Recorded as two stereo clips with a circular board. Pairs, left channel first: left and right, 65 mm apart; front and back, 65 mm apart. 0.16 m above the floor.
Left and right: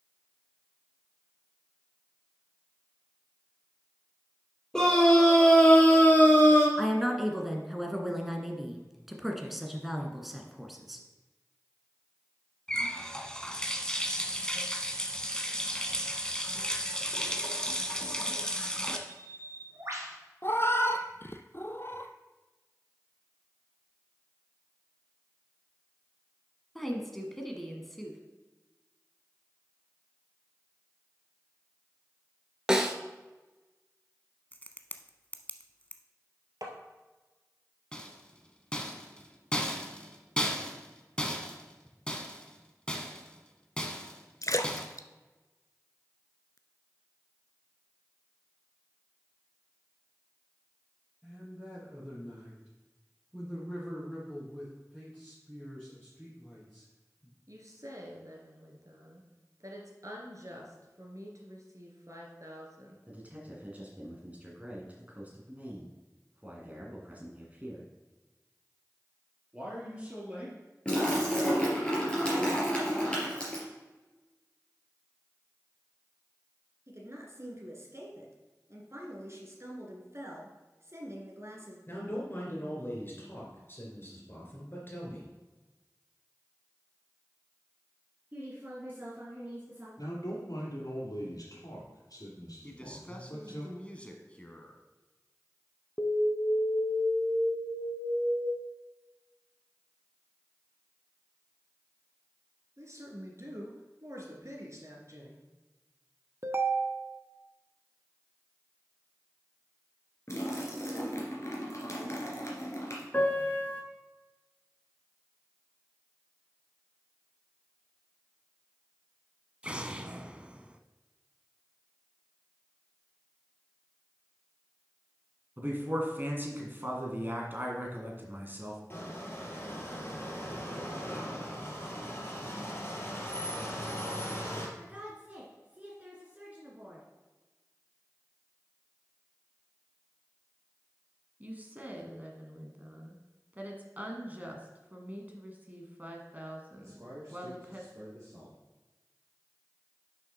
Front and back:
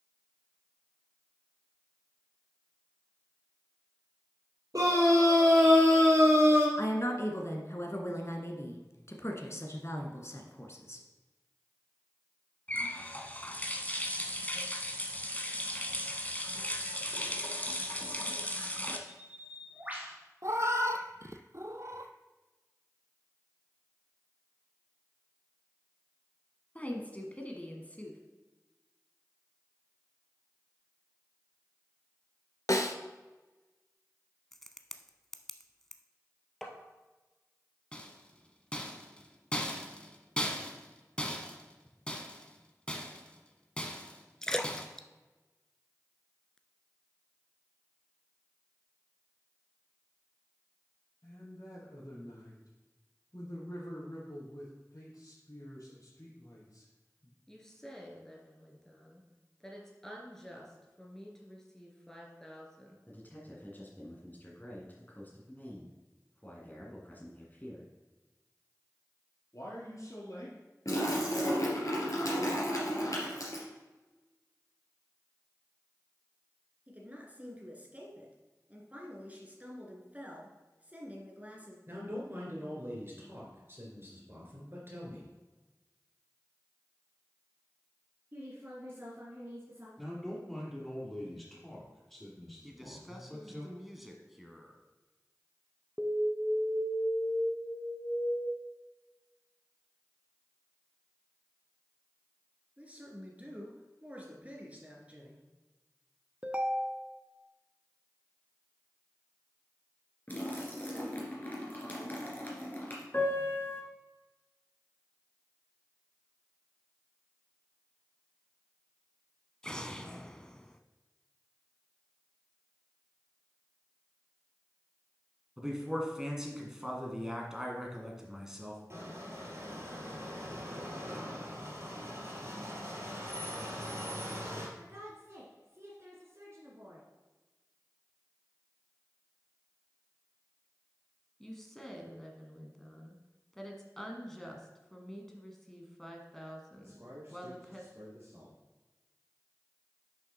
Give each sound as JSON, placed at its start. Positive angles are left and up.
{"t": 4.7, "sound": "a scream", "azimuth_deg": 170, "distance_m": 4.0}
{"t": 6.8, "sound": "a woman speaking", "azimuth_deg": -5, "distance_m": 1.5}
{"t": 12.7, "sound": "a running tap", "azimuth_deg": 30, "distance_m": 1.0}
{"t": 19.1, "sound": "a bird", "azimuth_deg": -115, "distance_m": 1.9}
{"t": 20.4, "sound": "a cat meowing", "azimuth_deg": 140, "distance_m": 0.7}
{"t": 26.8, "sound": "a woman speaking", "azimuth_deg": 10, "distance_m": 1.4}
{"t": 32.7, "sound": "a snare drum", "azimuth_deg": -10, "distance_m": 0.9}
{"t": 34.5, "sound": "a crack", "azimuth_deg": 80, "distance_m": 0.6}
{"t": 36.6, "sound": "tapping", "azimuth_deg": -85, "distance_m": 1.7}
{"t": 37.9, "sound": "a rattle", "azimuth_deg": 45, "distance_m": 1.1}
{"t": 44.4, "sound": "a splash", "azimuth_deg": 80, "distance_m": 0.6}
{"t": 51.2, "sound": "a man speaking", "azimuth_deg": 5, "distance_m": 4.0}
{"t": 57.5, "sound": "a woman speaking", "azimuth_deg": -80, "distance_m": 2.5}
{"t": 63.1, "sound": "a man speaking", "azimuth_deg": -40, "distance_m": 1.9}
{"t": 69.5, "sound": "a man speaking", "azimuth_deg": -20, "distance_m": 3.5}
{"t": 70.8, "sound": "a splash", "azimuth_deg": 20, "distance_m": 3.5}
{"t": 76.9, "sound": "a woman speaking", "azimuth_deg": -120, "distance_m": 2.5}
{"t": 81.9, "sound": "a man speaking", "azimuth_deg": 135, "distance_m": 3.0}
{"t": 88.3, "sound": "a woman speaking", "azimuth_deg": -140, "distance_m": 2.0}
{"t": 90.0, "sound": "a man speaking", "azimuth_deg": 85, "distance_m": 3.0}
{"t": 92.6, "sound": "a man speaking", "azimuth_deg": 100, "distance_m": 1.4}
{"t": 96.0, "sound": "an alarm", "azimuth_deg": 90, "distance_m": 0.8}
{"t": 102.8, "sound": "a man speaking", "azimuth_deg": -115, "distance_m": 2.5}
{"t": 106.4, "sound": "a ringtone", "azimuth_deg": -115, "distance_m": 0.5}
{"t": 110.3, "sound": "a splash", "azimuth_deg": 60, "distance_m": 2.5}
{"t": 113.1, "sound": "a piano", "azimuth_deg": 40, "distance_m": 1.6}
{"t": 119.6, "sound": "an explosion", "azimuth_deg": -55, "distance_m": 0.6}
{"t": 125.6, "sound": "a man speaking", "azimuth_deg": -105, "distance_m": 1.8}
{"t": 128.9, "sound": "a squeak", "azimuth_deg": 140, "distance_m": 2.0}
{"t": 134.8, "sound": "a woman speaking", "azimuth_deg": -150, "distance_m": 2.0}
{"t": 141.4, "sound": "a woman speaking", "azimuth_deg": -75, "distance_m": 1.4}
{"t": 146.8, "sound": "a man speaking", "azimuth_deg": -130, "distance_m": 2.5}